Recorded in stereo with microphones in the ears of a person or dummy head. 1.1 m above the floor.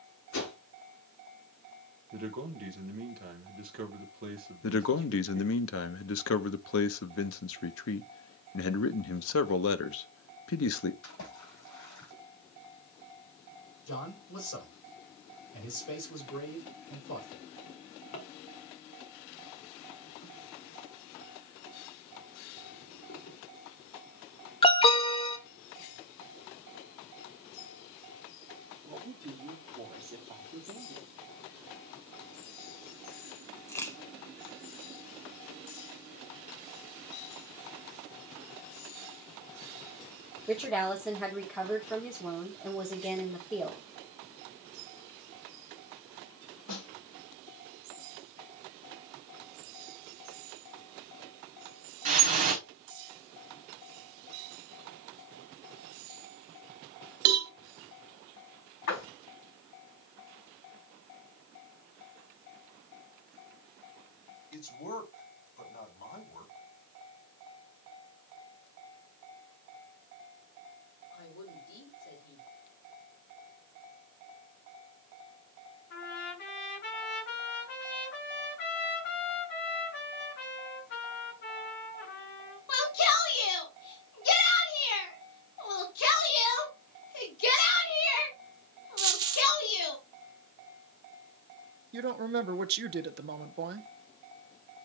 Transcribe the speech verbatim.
The Dagondis in the meantime had discovered the place of the Dagondis in the meantime had discovered the place of Vincent's retreat, and had written him several letters, piteously. John was sullen, and his face was grave and thoughtful. What would you boys if I prevailed? Richard Allison had recovered from his wound and was again in the field. It's work, but not my work. I would indeed, said he. We'll kill you! Get out here! We'll kill you! Get out here! We'll kill you! You don't remember what you did at the moment, boy.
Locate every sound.
0.3 s a whoosh: 65° left (ahead or behind), 5 m
2.1 s a man speaking: 35° right (ahead or behind), 1.1 m
4.6 s a man speaking: 60° left (ahead or behind), 0.8 m
11.0 s a splash: 85° left, 6 m
13.9 s a man speaking: 80° left, 5 m
17.7 s a drawer: 50° left (ahead or behind), 2.0 m
24.6 s an alarm: 30° left (ahead or behind), 1.0 m
28.9 s a woman speaking: 25° right (ahead or behind), 2 m
33.7 s a crack: 20° left (ahead or behind), 0.7 m
40.5 s a woman speaking: 10° left (ahead or behind), 1.8 m
46.7 s a snare drum: 80° left, 3.5 m
52.0 s dripping: 30° right (ahead or behind), 1.1 m
57.2 s a cowbell: 55° right (ahead or behind), 1.5 m
58.9 s a door slam: 65° left (ahead or behind), 6 m
64.5 s a man speaking: 60° left (ahead or behind), 4.5 m
71.1 s a woman speaking: 70° left (ahead or behind), 5.5 m
75.9 s a trumpet: 65° left (ahead or behind), 5 m
82.7 s a shout: 80° left, 1.8 m
89.0 s a dropped coin: 30° right (ahead or behind), 0.8 m
91.9 s a woman speaking: 35° right (ahead or behind), 0.6 m